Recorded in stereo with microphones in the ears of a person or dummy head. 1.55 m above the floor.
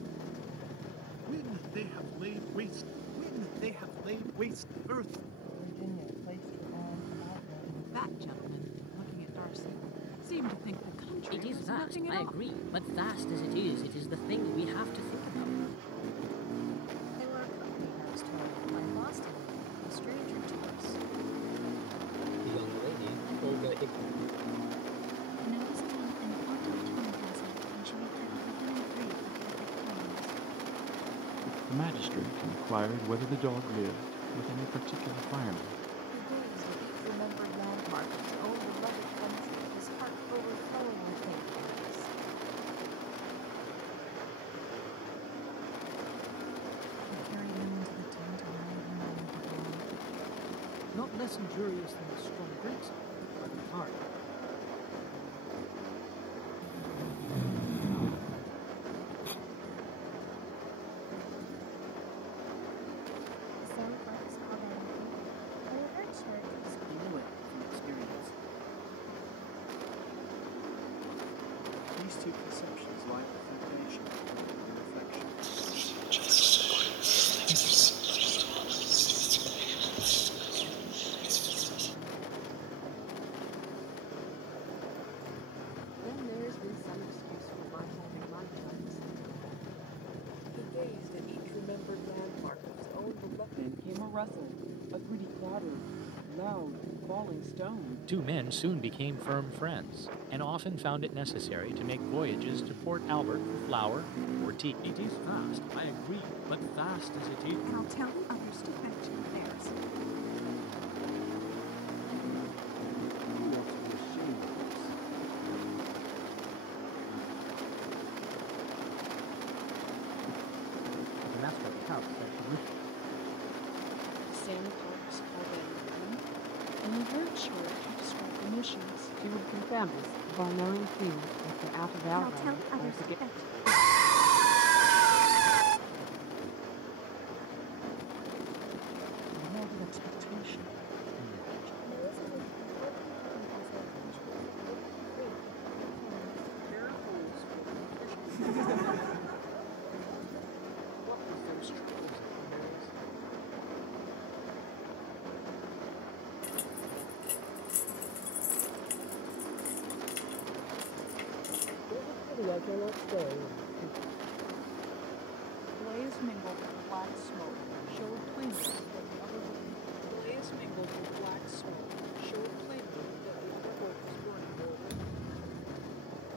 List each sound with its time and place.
1.3 s a man speaking: 50° right (ahead or behind)
3.1 s a man speaking: 80° right
5.6 s a woman speaking: 35° left (ahead or behind)
7.9 s a woman speaking: 80° left
11.3 s a man speaking: 55° left (ahead or behind)
17.2 s a woman speaking: 80° right
22.4 s a man speaking: 45° right (ahead or behind)
25.4 s a woman speaking: 50° right (ahead or behind)
31.7 s a man speaking: 10° right (ahead or behind)
36.1 s a woman speaking: 80° right
47.1 s a woman speaking: 80° right
50.9 s a man speaking: 20° left (ahead or behind)
56.6 s tape being pulled: 10° left (ahead or behind)
63.6 s a woman speaking: 70° right (ahead or behind)
66.9 s a man speaking: 45° right (ahead or behind)
72.0 s a man speaking: 65° left (ahead or behind)
75.4 s whispering: 35° right (ahead or behind)
86.0 s a woman speaking: 15° left (ahead or behind)
90.6 s a woman speaking: 40° left (ahead or behind)
93.6 s a woman speaking: 35° right (ahead or behind)
98.1 s a man speaking: 25° right (ahead or behind)
104.8 s a man speaking: 65° left (ahead or behind)
107.7 s a woman speaking: 85° left
113.4 s a man speaking: 80° left
121.2 s a man speaking: 60° right (ahead or behind)
124.3 s a woman speaking: 35° left (ahead or behind)
129.2 s a woman speaking: 15° left (ahead or behind)
132.2 s a woman speaking: 65° right (ahead or behind)
133.7 s a scream: 75° right (ahead or behind)
139.4 s a man speaking: 25° right (ahead or behind)
141.8 s a woman speaking: 35° left (ahead or behind)
146.7 s a woman speaking: 80° right
148.3 s laughter: 55° right (ahead or behind)
151.1 s a woman speaking: 75° left (ahead or behind)
156.4 s keys jangling: 45° left (ahead or behind)
161.9 s a woman speaking: 15° left (ahead or behind)
165.7 s a woman speaking: centre (ahead or behind)
168.5 s a siren: 40° right (ahead or behind)
170.0 s a woman speaking: 50° left (ahead or behind)
174.9 s a thud: 10° right (ahead or behind)